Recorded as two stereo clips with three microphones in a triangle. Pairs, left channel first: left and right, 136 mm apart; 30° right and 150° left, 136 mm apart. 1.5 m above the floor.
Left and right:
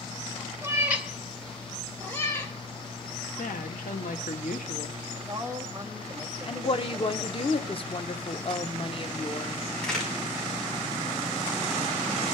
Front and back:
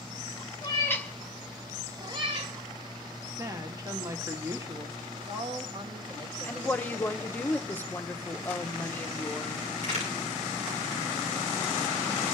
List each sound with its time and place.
0.6 s a cat meowing: 40° right, 1.3 m; by 2.5 s 150° left, 1.6 m
3.4 s a woman speaking: 85° left, 0.9 m
5.1 s a woman speaking: 160° right, 1.2 m
6.5 s a woman speaking: 45° left, 0.8 m
9.8 s a crack: 175° left, 5.5 m